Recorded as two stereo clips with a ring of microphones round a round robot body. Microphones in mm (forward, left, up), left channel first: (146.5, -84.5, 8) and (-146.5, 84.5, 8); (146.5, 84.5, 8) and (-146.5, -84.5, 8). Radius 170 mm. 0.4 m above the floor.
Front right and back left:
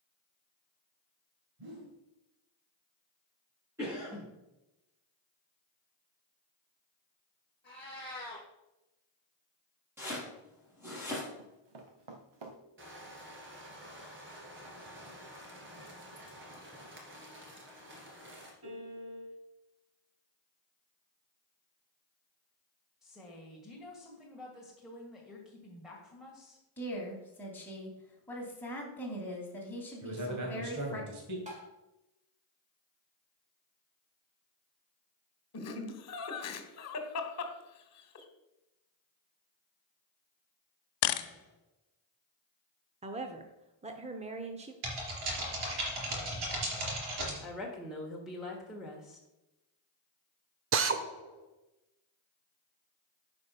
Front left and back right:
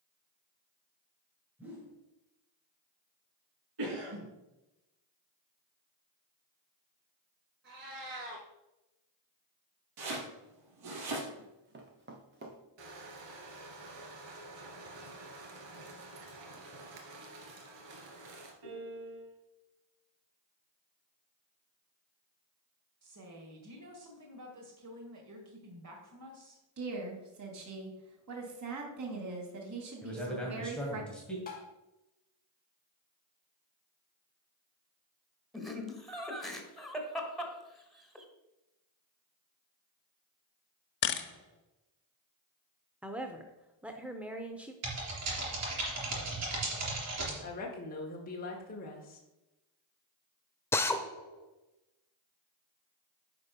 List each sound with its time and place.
1.6 s a whoosh: 125° left, 3 m
3.8 s a cough: 130° right, 4.5 m
7.6 s a cat meowing: 90° right, 3.5 m
10.0 s chopping: 125° right, 4.5 m
11.4 s running footsteps: 150° left, 1.5 m
12.8 s crushing: 155° right, 2 m
18.6 s a piano: 165° right, 3 m
23.0 s a woman speaking: 120° right, 1.9 m
26.8 s a woman speaking: 115° right, 3 m
30.0 s a man speaking: 115° left, 2 m
31.5 s tapping: 85° left, 2.0 m
35.5 s laughter: 60° right, 1.7 m
41.0 s a camera shutter: 25° right, 0.8 m
43.0 s a woman speaking: 130° left, 0.7 m
44.8 s typing on a keyboard: 165° left, 3.5 m
47.4 s a woman speaking: 60° left, 1.5 m
50.7 s a drill: 110° left, 0.9 m